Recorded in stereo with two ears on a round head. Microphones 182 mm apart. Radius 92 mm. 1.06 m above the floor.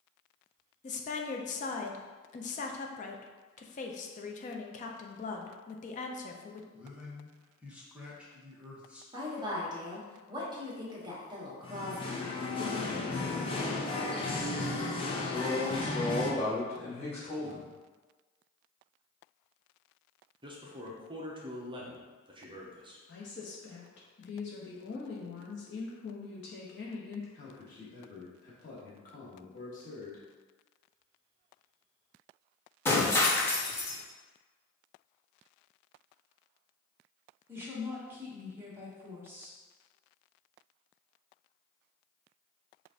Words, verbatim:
The Spaniard sighed and sat upright to face the returning Captain Blood with the answer for which... Living, he scratched the earth's... By the by, Dale, what do you think of that fellow Crosby? All about it, and Higgs told him. Just before a quarter to eleven that she heard this. I suspect these are the only ones in whom you take any interest. How could she ever have thought him common or absurd? They shall not keep me here by force.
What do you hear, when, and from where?
0.8 s a woman speaking: 35° left (ahead or behind), 0.5 m
6.7 s a man speaking: 5° right (ahead or behind), 1.0 m
9.1 s a woman speaking: 20° right (ahead or behind), 1.3 m
11.6 s singing: 25° left (ahead or behind), 0.7 m
15.3 s a man speaking: 30° left (ahead or behind), 2 m
20.4 s a man speaking: 25° right (ahead or behind), 0.7 m
23.1 s a woman speaking: 55° left (ahead or behind), 1.4 m
27.4 s a man speaking: 40° left (ahead or behind), 1.4 m
32.9 s breaking glass: 10° left (ahead or behind), 0.8 m
37.5 s a woman speaking: 10° right (ahead or behind), 1.4 m